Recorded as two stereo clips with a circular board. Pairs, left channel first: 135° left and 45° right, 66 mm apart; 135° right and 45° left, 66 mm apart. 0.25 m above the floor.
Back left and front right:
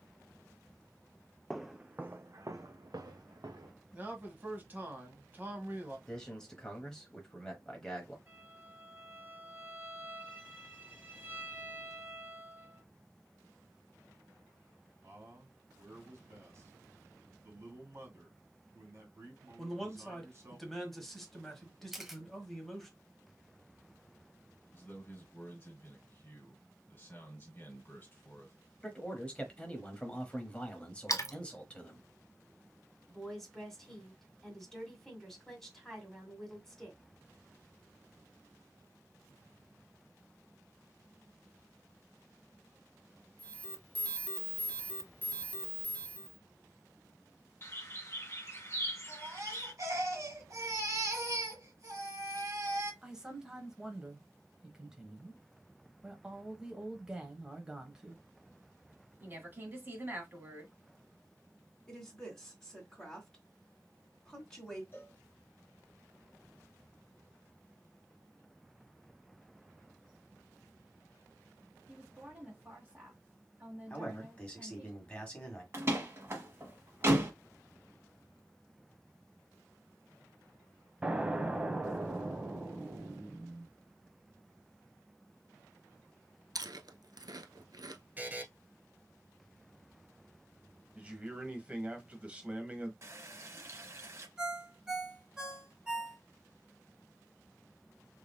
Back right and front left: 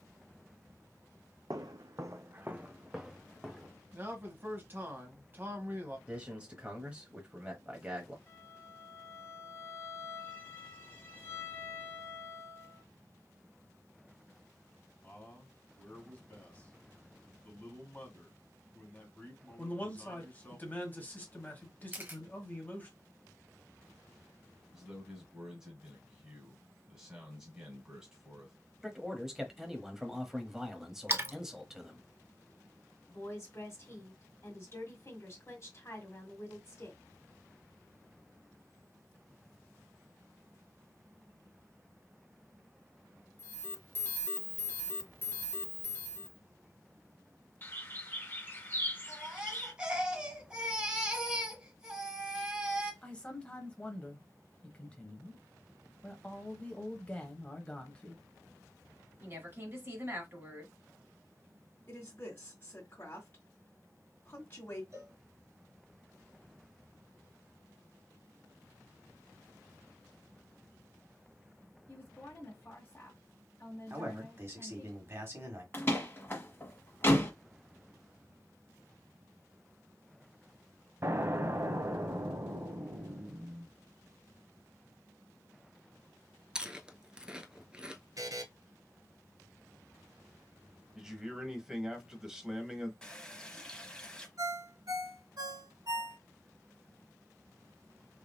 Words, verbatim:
Now, for the first time, Tom realized petitions to Congress, which were met by gag law. Ah, where was Bess, the little mother, who in that brief moment on the one side it demands a systematic discipline of the emotion. As though his words had been a cue, the sounds again burst forth. Strict orders kept anyone from offering violence or insult to them. The boy's breast heaved, and his dirty fingers clenched tight around the whittled stick. I sometimes wonder, he continued, where all the old gang are gone to. He never came to see them afterward. It is this, said Kraft. Punctuate. He was born in the far south. However, they succeeded in passing the night. Did you hear anything after the slamming of...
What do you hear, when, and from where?
1.5 s footsteps: 50° left, 0.6 m; by 3.7 s 45° right, 1.2 m
3.9 s a man speaking: 5° left, 1.3 m
6.1 s a man speaking: 70° left, 1.0 m
8.3 s a violin: 95° right, 1.5 m
15.0 s a man speaking: 80° right, 2 m
19.6 s a man speaking: 145° right, 1.4 m
21.9 s a camera shutter: 35° left, 0.8 m
24.7 s a man speaking: 120° left, 1.7 m
28.8 s a man speaking: 115° left, 1.0 m
31.1 s a splash: 100° left, 0.7 m
33.1 s a woman speaking: 145° right, 1.8 m
43.4 s an alarm: 170° right, 1.0 m
47.6 s a bird: 175° left, 1.2 m
49.1 s a baby crying: 25° right, 1.5 m
53.0 s a man speaking: 105° right, 0.9 m
59.2 s a woman speaking: 5° left, 2 m
61.9 s a woman speaking: 150° right, 1.8 m
64.9 s a cowbell: 80° left, 1.5 m
71.9 s a woman speaking: 95° right, 1.8 m
73.9 s a man speaking: 70° left, 1.6 m
75.7 s a door slam: 90° right, 1.2 m
81.0 s an explosion: 20° left, 0.6 m
86.5 s chewing: 30° right, 0.6 m
88.2 s a buzzer: 20° left, 0.8 m
91.0 s a man speaking: 20° right, 1.1 m
93.0 s a running tap: 65° right, 0.8 m
94.4 s a ringtone: 35° left, 1.0 m